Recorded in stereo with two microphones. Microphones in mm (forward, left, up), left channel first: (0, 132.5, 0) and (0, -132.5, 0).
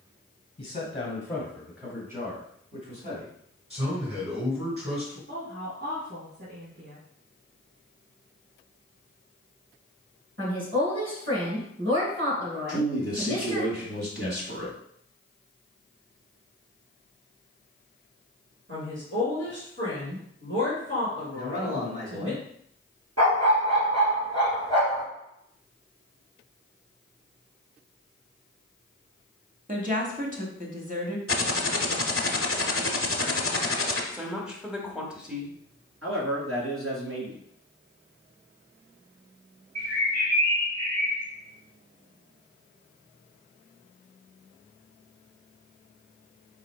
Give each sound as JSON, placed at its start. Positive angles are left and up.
{"t": 0.6, "sound": "a man speaking", "side_deg": 25, "distance_m": 1.6}
{"t": 3.7, "sound": "a man speaking", "side_deg": -20, "distance_m": 2.0}
{"t": 5.3, "sound": "a woman speaking", "side_deg": -45, "distance_m": 1.7}
{"t": 10.4, "sound": "a woman speaking", "side_deg": -50, "distance_m": 2.5}
{"t": 12.7, "sound": "a man speaking", "side_deg": -40, "distance_m": 2.0}
{"t": 18.7, "sound": "a woman speaking", "side_deg": -50, "distance_m": 2.5}
{"t": 21.3, "sound": "a man speaking", "side_deg": -25, "distance_m": 1.9}
{"t": 23.2, "sound": "a dog barking", "side_deg": -80, "distance_m": 2.0}
{"t": 29.7, "sound": "a woman speaking", "side_deg": -30, "distance_m": 1.1}
{"t": 31.3, "sound": "typing on a keyboard", "side_deg": 55, "distance_m": 0.7}
{"t": 34.1, "sound": "a woman speaking", "side_deg": -5, "distance_m": 1.0}
{"t": 36.0, "sound": "a man speaking", "side_deg": -65, "distance_m": 2.5}
{"t": 39.8, "sound": "a bird", "side_deg": -80, "distance_m": 2.5}